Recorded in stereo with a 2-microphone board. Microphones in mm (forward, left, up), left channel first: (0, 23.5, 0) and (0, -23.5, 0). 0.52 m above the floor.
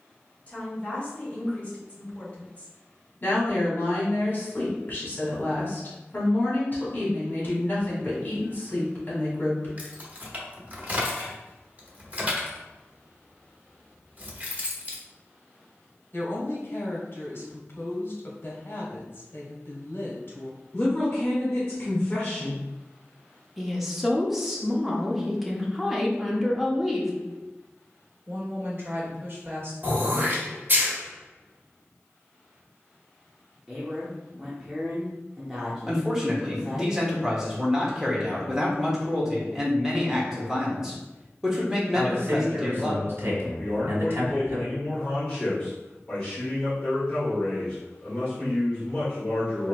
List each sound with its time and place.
0.5 s a woman speaking: 30° left (ahead or behind), 1.6 m
3.2 s a woman speaking: 40° left (ahead or behind), 1.9 m
9.8 s keys jangling: 35° right (ahead or behind), 1.0 m
16.1 s a woman speaking: 50° left (ahead or behind), 1.1 m
20.7 s a woman speaking: 25° left (ahead or behind), 1.3 m
23.6 s a woman speaking: 5° right (ahead or behind), 0.8 m
28.3 s a woman speaking: 55° right (ahead or behind), 1.6 m
29.8 s throat clearing: 45° right (ahead or behind), 1.8 m
33.7 s a man speaking: 10° right (ahead or behind), 0.8 m
35.9 s a man speaking: 10° right (ahead or behind), 1.2 m
41.9 s a man speaking: 60° right (ahead or behind), 1.6 m
43.6 s a man speaking: 20° left (ahead or behind), 1.6 m